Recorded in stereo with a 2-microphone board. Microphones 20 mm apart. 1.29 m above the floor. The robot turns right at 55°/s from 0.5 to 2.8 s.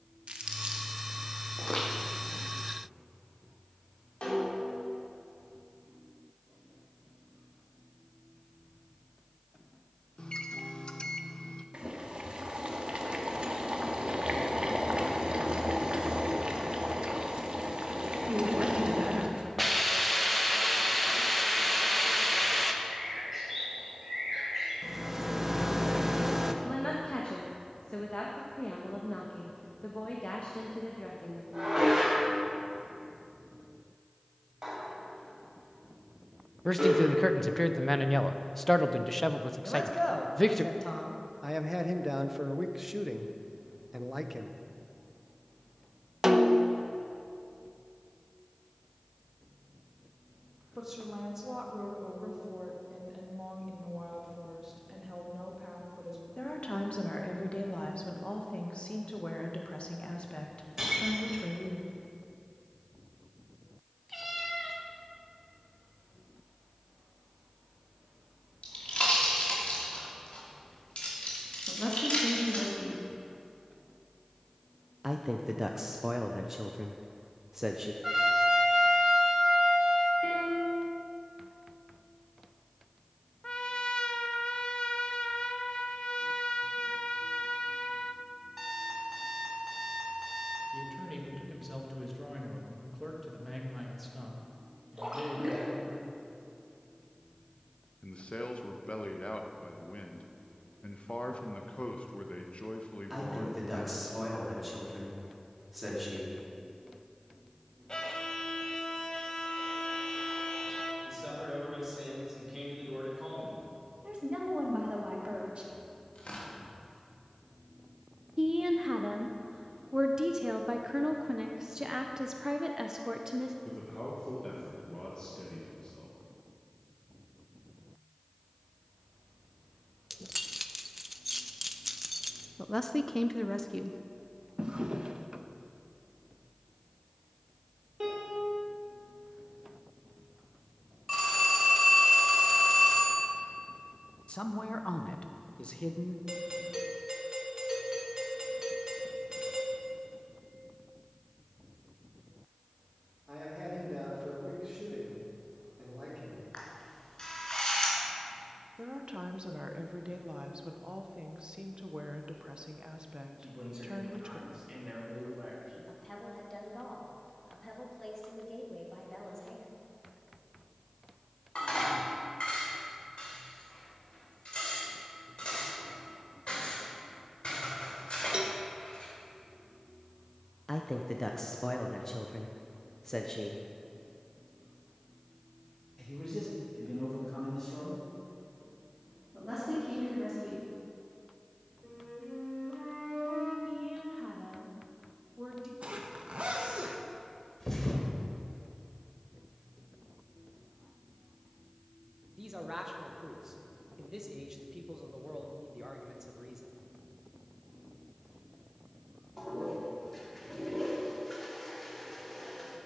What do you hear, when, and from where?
0.3 s crumpling: 70° right (ahead or behind), 1.1 m; by 0.9 s 50° right (ahead or behind), 1.1 m
1.6 s footsteps: 60° left (ahead or behind), 2.5 m; by 2.5 s 45° left (ahead or behind), 2.5 m
4.2 s a snare drum: 65° left (ahead or behind), 4 m
10.2 s a microwave: 45° left (ahead or behind), 0.6 m
11.7 s boiling: 60° right (ahead or behind), 1.2 m
18.3 s a woman speaking: 75° right (ahead or behind), 1.6 m
19.6 s a hiss: 5° left (ahead or behind), 1.1 m
22.8 s a bird: 15° right (ahead or behind), 5 m
24.8 s a rattle: 20° right (ahead or behind), 0.7 m
26.6 s a woman speaking: 75° left (ahead or behind), 1.2 m
31.5 s dishes clattering: 25° right (ahead or behind), 4.5 m
36.6 s a man speaking: 15° left (ahead or behind), 0.6 m
39.6 s a man speaking: 30° left (ahead or behind), 1.4 m
41.4 s a man speaking: 10° right (ahead or behind), 0.7 m
46.2 s a snare drum: 25° right (ahead or behind), 0.7 m
50.8 s a woman speaking: 20° right (ahead or behind), 2.0 m
56.4 s a woman speaking: 75° left (ahead or behind), 1.4 m
60.8 s breaking glass: 20° right (ahead or behind), 4 m
64.1 s a cat meowing: centre (ahead or behind), 1.4 m
68.6 s a pop: 75° left (ahead or behind), 2.5 m
71.7 s a woman speaking: 35° left (ahead or behind), 1.6 m
75.0 s a man speaking: 15° right (ahead or behind), 0.6 m
78.0 s a trumpet: 10° right (ahead or behind), 3 m
80.2 s a piano: 80° left, 4.5 m
83.4 s a trumpet: 50° left (ahead or behind), 0.6 m
88.6 s an alarm clock: centre (ahead or behind), 4 m
90.7 s a man speaking: 5° left (ahead or behind), 1.9 m
95.0 s a splash: 45° right (ahead or behind), 3.5 m
98.0 s a man speaking: 80° left, 0.9 m
103.1 s a man speaking: 5° right (ahead or behind), 3 m
107.9 s a violin: 40° left (ahead or behind), 1.3 m
111.0 s a man speaking: 20° right (ahead or behind), 4.5 m
114.0 s a woman speaking: 70° right (ahead or behind), 2.5 m
116.2 s tearing paper: 75° left (ahead or behind), 2.5 m
118.4 s a woman speaking: 30° right (ahead or behind), 0.7 m
123.7 s a man speaking: 40° left (ahead or behind), 1.6 m
130.1 s keys jangling: 10° right (ahead or behind), 0.5 m
132.6 s a woman speaking: 15° left (ahead or behind), 0.5 m
134.6 s a drawer: 55° right (ahead or behind), 0.6 m
138.0 s a piano: 40° right (ahead or behind), 4.5 m
141.1 s a phone ringing: 5° right (ahead or behind), 3.5 m
144.3 s a woman speaking: 65° left (ahead or behind), 0.8 m
146.3 s a doorbell: 30° right (ahead or behind), 2 m
153.3 s a man speaking: 30° right (ahead or behind), 3.5 m
156.5 s a camera shutter: 30° left (ahead or behind), 2.5 m
158.8 s a woman speaking: 45° right (ahead or behind), 1.0 m
163.4 s a man speaking: 35° right (ahead or behind), 3 m
165.9 s a woman speaking: 20° left (ahead or behind), 2.5 m
171.6 s dishes clattering: 65° left (ahead or behind), 3.5 m
178.3 s a cowbell: 55° right (ahead or behind), 0.8 m
180.7 s a man speaking: 25° left (ahead or behind), 0.7 m
186.0 s a man speaking: 25° left (ahead or behind), 2 m
189.3 s a woman speaking: 5° right (ahead or behind), 3 m
191.8 s a flute: 20° left (ahead or behind), 2.5 m
193.7 s a woman speaking: 25° right (ahead or behind), 2 m
195.8 s a zipper: 90° right, 1.0 m
197.6 s a thud: 25° left (ahead or behind), 1.6 m
202.4 s a man speaking: 20° right (ahead or behind), 1.3 m
209.4 s a toilet flushing: 10° left (ahead or behind), 2 m